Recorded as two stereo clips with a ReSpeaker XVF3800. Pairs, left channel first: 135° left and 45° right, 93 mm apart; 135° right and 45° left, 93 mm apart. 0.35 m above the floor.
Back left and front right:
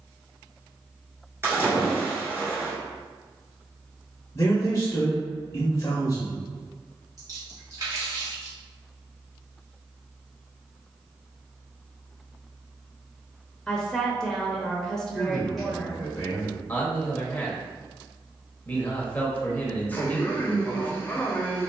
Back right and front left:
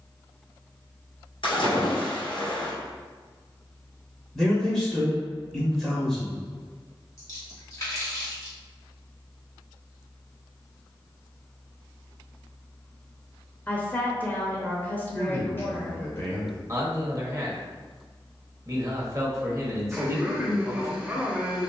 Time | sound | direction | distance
1.4 | a splash | 110° right | 1.8 m
4.3 | a man speaking | 140° left | 1.0 m
7.2 | a splash | 85° right | 1.8 m
13.7 | a woman speaking | 155° right | 0.8 m
15.1 | a man speaking | 145° right | 1.5 m
16.7 | a man speaking | 75° left | 1.0 m
19.9 | a man speaking | 110° left | 0.9 m